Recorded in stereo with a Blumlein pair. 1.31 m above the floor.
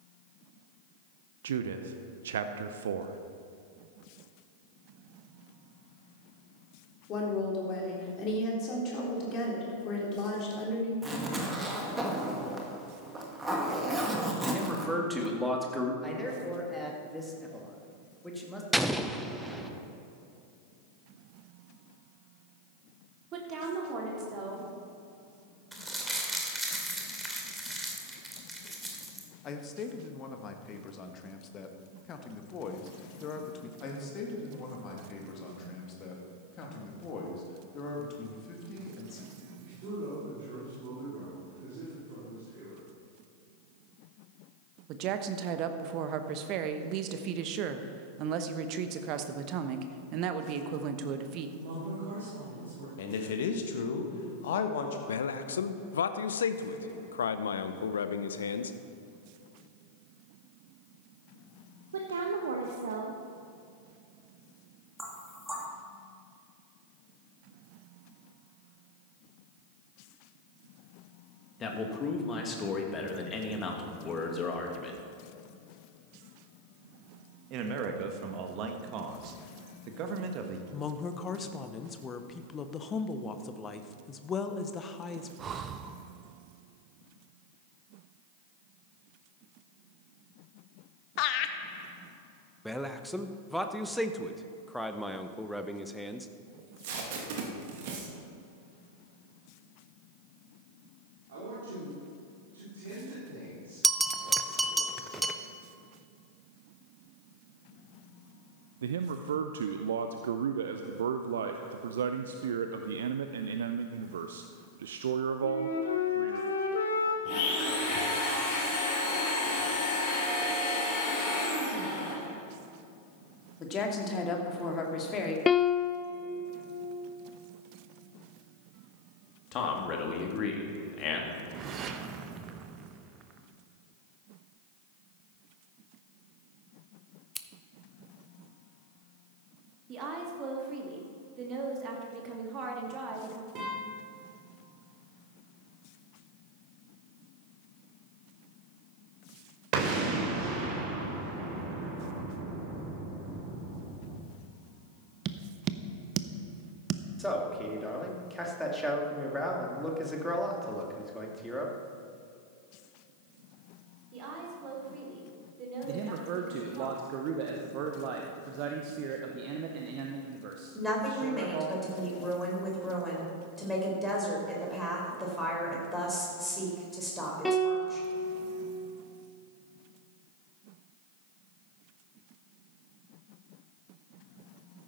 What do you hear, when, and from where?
1.4 s a man speaking: 60° right, 0.7 m
7.1 s a woman speaking: 35° left, 3.5 m
11.0 s a zipper: 10° right, 2 m
14.4 s a man speaking: 5° right, 2 m
16.0 s a man speaking: straight ahead, 2.5 m
18.7 s an explosion: straight ahead, 0.9 m
23.3 s a woman speaking: 30° right, 4 m
25.7 s crumpling: 5° right, 2.5 m
29.4 s a man speaking: 30° left, 1.4 m
33.8 s a man speaking: 35° left, 2.5 m
39.6 s a man speaking: 40° right, 4 m
44.9 s a woman speaking: 40° right, 1.0 m
51.6 s a woman speaking: 55° right, 3.5 m
53.0 s a man speaking: 60° left, 1.4 m
55.1 s a man speaking: 65° left, 0.7 m
61.9 s a woman speaking: 65° right, 1.0 m
65.0 s knocking: straight ahead, 2.5 m
71.6 s a man speaking: 25° left, 2 m
77.5 s a man speaking: 40° right, 1.5 m
80.7 s a woman speaking: 20° left, 1.0 m
85.4 s breathing: 25° right, 0.8 m
91.2 s laughter: 40° left, 1.2 m
92.7 s a man speaking: straight ahead, 0.9 m
96.6 s tape being pulled: 50° right, 2 m
101.3 s a man speaking: 55° right, 4 m
103.8 s a bell: 10° right, 0.7 m
108.8 s a man speaking: 65° right, 0.5 m
115.4 s a flute: 70° left, 1.4 m
117.2 s a blender: 45° left, 4.5 m
123.6 s a woman speaking: 25° left, 2.5 m
125.5 s a piano: 20° left, 0.7 m
129.5 s a man speaking: 35° left, 2 m
131.3 s a whoosh: 30° right, 1.0 m
137.3 s scissors: straight ahead, 0.7 m
139.9 s a woman speaking: 30° right, 2.5 m
143.6 s a guitar: 35° right, 4 m
149.7 s an explosion: 40° right, 4.5 m
155.2 s tapping: 30° right, 0.8 m
157.2 s a man speaking: straight ahead, 2.5 m
164.1 s a woman speaking: 35° right, 3.5 m
165.9 s a man speaking: 40° right, 1.0 m
170.8 s a woman speaking: straight ahead, 4.5 m
177.4 s a piano: 5° left, 2.5 m